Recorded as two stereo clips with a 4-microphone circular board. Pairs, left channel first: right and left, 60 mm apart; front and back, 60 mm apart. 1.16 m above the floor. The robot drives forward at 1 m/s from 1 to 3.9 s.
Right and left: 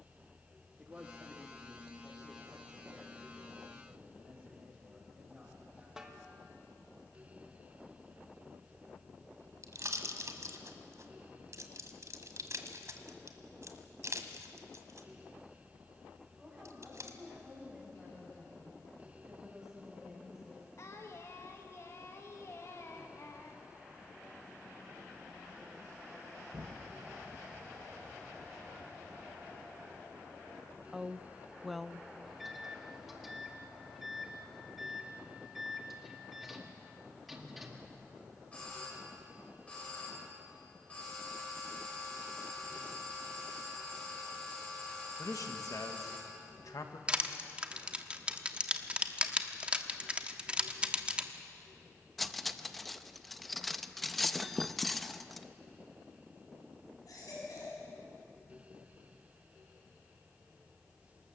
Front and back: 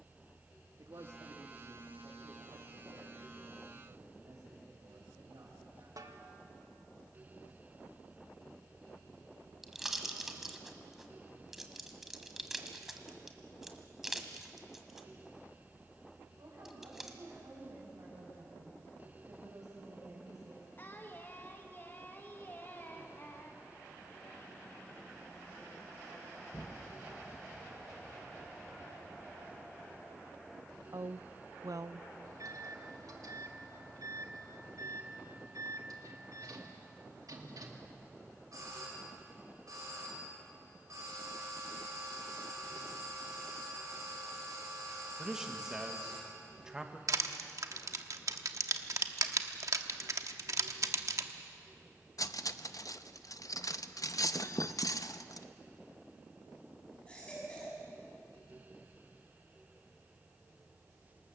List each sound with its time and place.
0.8 s a man speaking: 165° left, 1.6 m; by 5.9 s 175° left, 4.5 m
6.0 s a snare drum: 170° left, 1.5 m
9.6 s a pop: 95° left, 1.5 m
16.4 s a woman speaking: 175° left, 7 m
20.8 s singing: 55° right, 1.9 m
26.5 s an explosion: 75° left, 1.2 m
30.9 s a woman speaking: straight behind, 0.6 m
32.2 s a microwave: 175° left, 2 m
38.5 s a doorbell: 160° right, 6.5 m
45.2 s a man speaking: 105° right, 1.7 m
47.1 s crushing: 160° left, 1.1 m
52.2 s cutlery clinking: straight ahead, 0.6 m
57.1 s a baby crying: 75° right, 6 m